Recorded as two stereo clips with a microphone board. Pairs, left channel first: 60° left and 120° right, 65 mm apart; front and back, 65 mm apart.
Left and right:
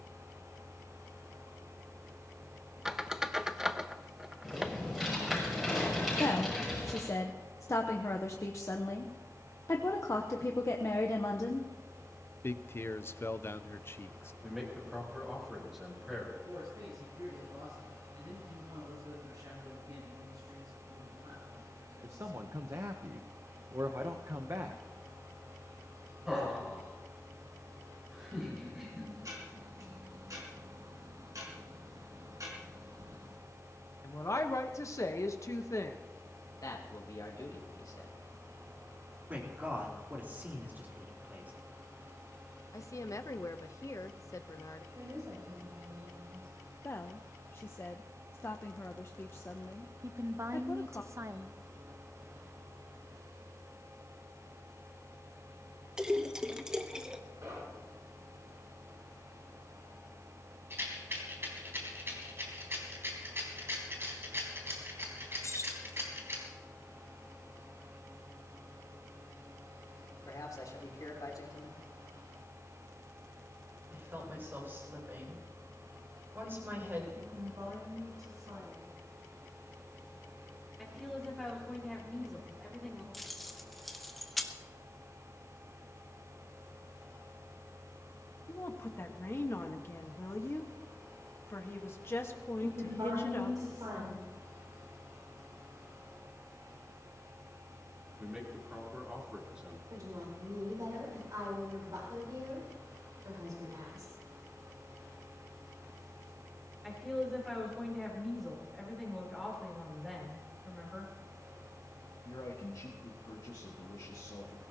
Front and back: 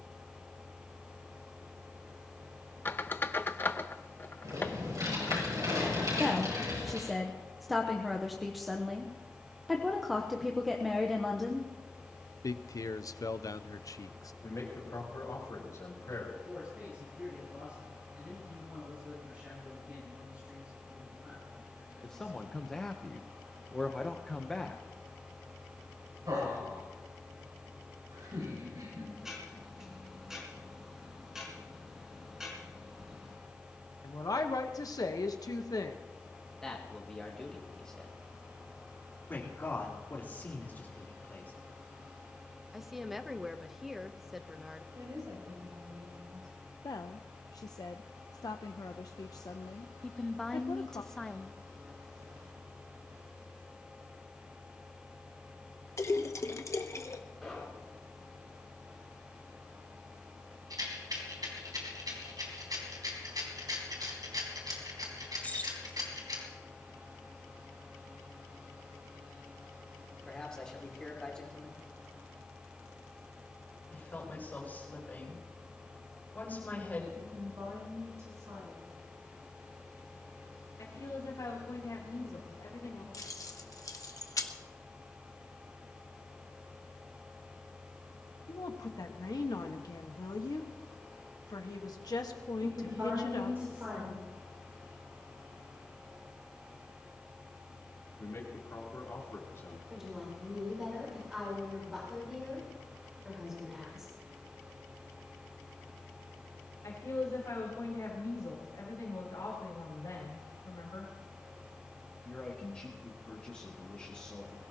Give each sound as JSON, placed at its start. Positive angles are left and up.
{"t": 2.9, "sound": "a squeak", "azimuth_deg": -40, "distance_m": 0.6}
{"t": 4.4, "sound": "typing on a keyboard", "azimuth_deg": 155, "distance_m": 7.0}
{"t": 6.2, "sound": "a woman speaking", "azimuth_deg": 90, "distance_m": 1.0}
{"t": 12.4, "sound": "a man speaking", "azimuth_deg": 15, "distance_m": 0.6}
{"t": 14.4, "sound": "a man speaking", "azimuth_deg": -40, "distance_m": 5.0}
{"t": 16.4, "sound": "a man speaking", "azimuth_deg": -110, "distance_m": 7.0}
{"t": 22.0, "sound": "a man speaking", "azimuth_deg": -80, "distance_m": 0.9}
{"t": 26.3, "sound": "laughter", "azimuth_deg": 155, "distance_m": 7.0}
{"t": 29.1, "sound": "ticking", "azimuth_deg": -95, "distance_m": 5.0}
{"t": 34.0, "sound": "a woman speaking", "azimuth_deg": 20, "distance_m": 1.1}
{"t": 36.6, "sound": "a man speaking", "azimuth_deg": 80, "distance_m": 2.0}
{"t": 39.3, "sound": "a man speaking", "azimuth_deg": -60, "distance_m": 4.0}
{"t": 42.7, "sound": "a woman speaking", "azimuth_deg": 95, "distance_m": 0.8}
{"t": 45.0, "sound": "a woman speaking", "azimuth_deg": -150, "distance_m": 8.5}
{"t": 46.8, "sound": "a woman speaking", "azimuth_deg": 10, "distance_m": 0.6}
{"t": 50.0, "sound": "a woman speaking", "azimuth_deg": -80, "distance_m": 0.9}
{"t": 56.0, "sound": "a splash", "azimuth_deg": -40, "distance_m": 0.9}
{"t": 57.4, "sound": "knocking", "azimuth_deg": -90, "distance_m": 7.0}
{"t": 60.7, "sound": "a rattle", "azimuth_deg": -170, "distance_m": 3.5}
{"t": 65.4, "sound": "keys jangling", "azimuth_deg": 60, "distance_m": 0.6}
{"t": 70.2, "sound": "a man speaking", "azimuth_deg": 80, "distance_m": 3.5}
{"t": 73.9, "sound": "a woman speaking", "azimuth_deg": -65, "distance_m": 8.5}
{"t": 77.2, "sound": "a woman speaking", "azimuth_deg": -140, "distance_m": 9.5}
{"t": 80.8, "sound": "a woman speaking", "azimuth_deg": -30, "distance_m": 4.5}
{"t": 83.1, "sound": "keys jangling", "azimuth_deg": -30, "distance_m": 1.1}
{"t": 88.5, "sound": "a woman speaking", "azimuth_deg": 10, "distance_m": 1.5}
{"t": 92.6, "sound": "a woman speaking", "azimuth_deg": -125, "distance_m": 5.5}
{"t": 98.2, "sound": "a man speaking", "azimuth_deg": -45, "distance_m": 3.5}
{"t": 99.9, "sound": "a woman speaking", "azimuth_deg": -95, "distance_m": 4.5}
{"t": 106.8, "sound": "a woman speaking", "azimuth_deg": -30, "distance_m": 4.0}
{"t": 112.2, "sound": "a man speaking", "azimuth_deg": 70, "distance_m": 2.0}